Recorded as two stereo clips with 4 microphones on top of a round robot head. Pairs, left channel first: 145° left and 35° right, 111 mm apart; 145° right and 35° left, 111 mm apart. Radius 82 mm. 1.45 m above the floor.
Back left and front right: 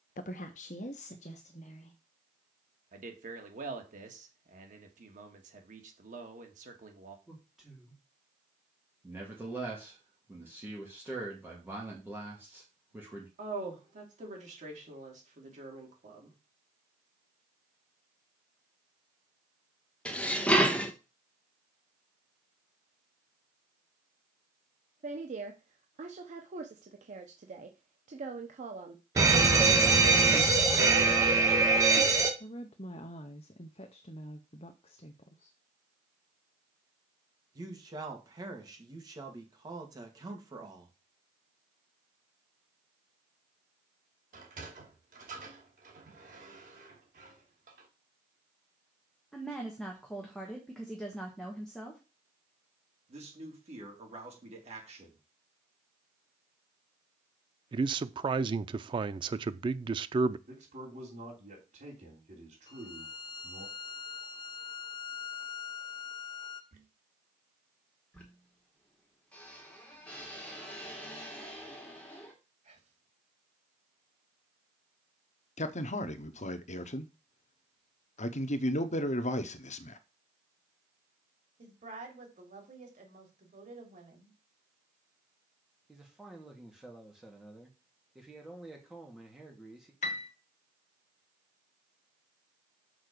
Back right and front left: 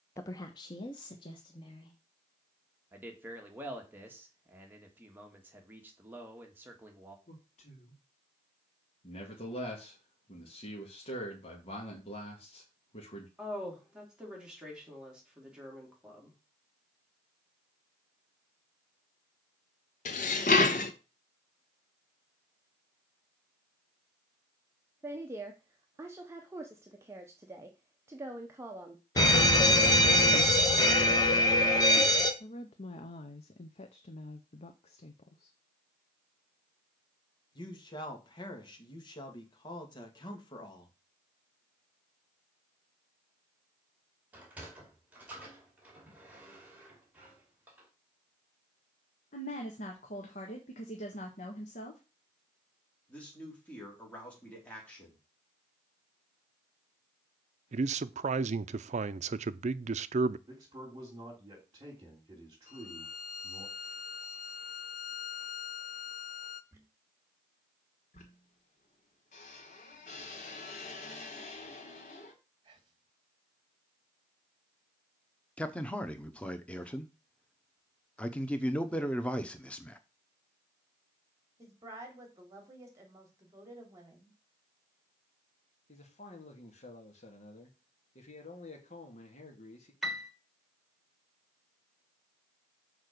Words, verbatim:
But perhaps she is, suggested Mary. I did fairly well at this, and in a few moments had reached the low, encircling wall. Book two. Nevertheless, when the sea was stirred by violent blasts, which were... Oh, that's the registration list for the German club. Fanny dear, I shall have horses to the carriage today, to go and call on... I rubbed my eyes and fetched him out of the buck stables. You shall perish, you shall be called to account for all. A man is not cold-hearted because he does not know himself. This new fear aroused me to action. It is surprising to find such a big disturbance. Vicksburg was not yet taken, it is true, nor... Captain Harding, replied Ayrton, I can give you no better advice in this matter. His bride was the loveliest and most devoted of women. He's a fine-looking fellow, said another. If he had only a comb and hair grease, he...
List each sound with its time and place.
0.2 s a woman speaking: 150° left, 0.5 m; by 2.0 s 175° left, 1.6 m
2.9 s a man speaking: 40° right, 1.9 m
7.3 s a man speaking: 125° right, 3.5 m
9.0 s a man speaking: 105° right, 2 m
13.4 s a woman speaking: 45° right, 3.5 m
20.1 s dishes clattering: 135° right, 0.8 m
25.0 s a woman speaking: 30° right, 1.0 m
29.2 s an alarm: 95° right, 1.9 m
32.4 s a woman speaking: 175° right, 0.7 m
37.5 s a man speaking: 95° right, 1.9 m
44.3 s a sliding door: 40° right, 2.5 m
49.3 s a woman speaking: 130° right, 1.5 m
53.1 s a man speaking: 65° right, 3.5 m
57.7 s a man speaking: 15° left, 0.5 m
60.5 s a man speaking: 20° right, 3.5 m
62.7 s a violin: 160° right, 0.6 m
66.7 s a squeak: 30° right, 1.9 m
68.1 s a squeak: 135° right, 1.9 m
72.6 s whispering: 15° right, 2 m
75.6 s a man speaking: 135° left, 0.8 m
81.6 s a woman speaking: 30° right, 3.5 m
85.9 s a man speaking: 120° right, 2 m
90.0 s a piano: 125° left, 1.0 m